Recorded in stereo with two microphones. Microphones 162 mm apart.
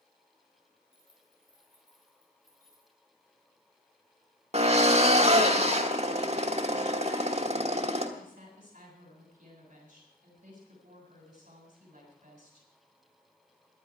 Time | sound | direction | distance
0.9 | keys jangling | 30° left (ahead or behind) | 4 m
4.5 | a drill | 40° right (ahead or behind) | 1.5 m
8.2 | a woman speaking | 50° right (ahead or behind) | 7.5 m